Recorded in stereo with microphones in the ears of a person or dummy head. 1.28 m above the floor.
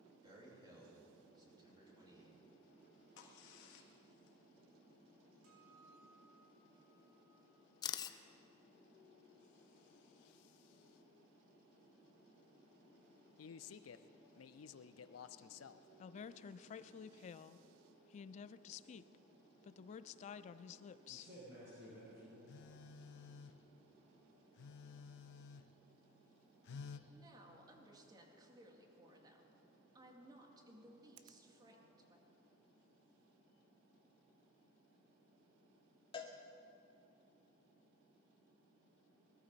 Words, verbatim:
Berry Hill, September twenty-eighth. He who seeketh may easily get lost himself. Albert turned frightfully pale. He endeavored to speak, but the words died on his lips. He said, Master, now understand clearly, Oronel. I'm not in the least frightened by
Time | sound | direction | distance
0.2 | a man speaking | 20° right (ahead or behind) | 5.5 m
3.2 | a crack | 75° left (ahead or behind) | 1.7 m
5.4 | a guitar | 85° right | 5 m
7.8 | a camera shutter | 25° left (ahead or behind) | 0.6 m
13.4 | a man speaking | 65° left (ahead or behind) | 0.5 m
16.0 | a woman speaking | 45° left (ahead or behind) | 0.5 m
21.1 | a man speaking | 55° right (ahead or behind) | 6 m
22.5 | a phone buzzing | 55° left (ahead or behind) | 0.6 m
27.1 | a woman speaking | 20° right (ahead or behind) | 2 m
31.2 | a finger snap | 35° right (ahead or behind) | 0.5 m
36.1 | a cowbell | 20° left (ahead or behind) | 1.0 m